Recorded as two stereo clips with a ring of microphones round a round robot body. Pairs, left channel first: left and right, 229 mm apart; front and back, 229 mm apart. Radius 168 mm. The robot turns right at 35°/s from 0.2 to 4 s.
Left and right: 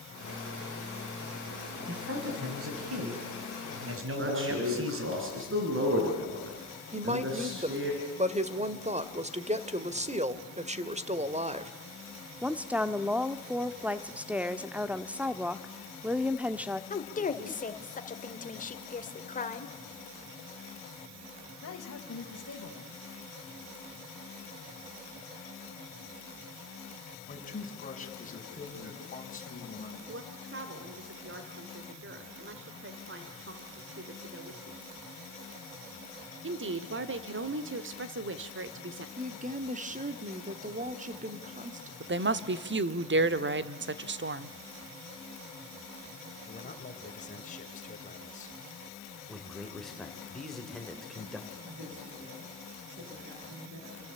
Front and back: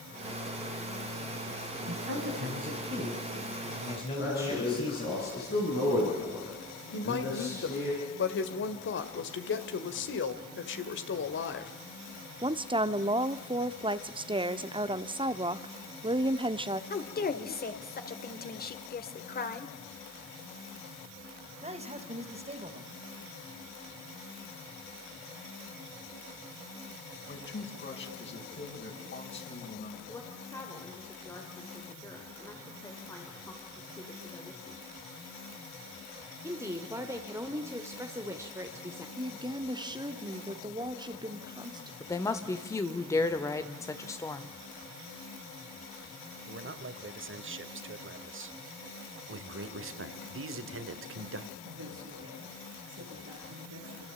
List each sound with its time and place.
1.9 s a man speaking: 145° right, 3.5 m; by 5.2 s 70° right, 3.5 m
4.2 s a man speaking: 60° right, 6 m
6.9 s a woman speaking: 35° right, 1.9 m
12.4 s a woman speaking: 165° right, 0.8 m
16.9 s a woman speaking: 40° left, 2.5 m
21.6 s a man speaking: 125° left, 2.5 m
27.3 s a man speaking: 35° left, 5 m
30.1 s a woman speaking: 80° right, 2.0 m
36.4 s a woman speaking: 100° right, 1.2 m
39.2 s a woman speaking: 120° right, 1.4 m
42.0 s a woman speaking: 75° right, 1.1 m
46.5 s a man speaking: 150° left, 1.8 m
49.3 s a man speaking: straight behind, 2 m
51.6 s a woman speaking: 145° right, 7.5 m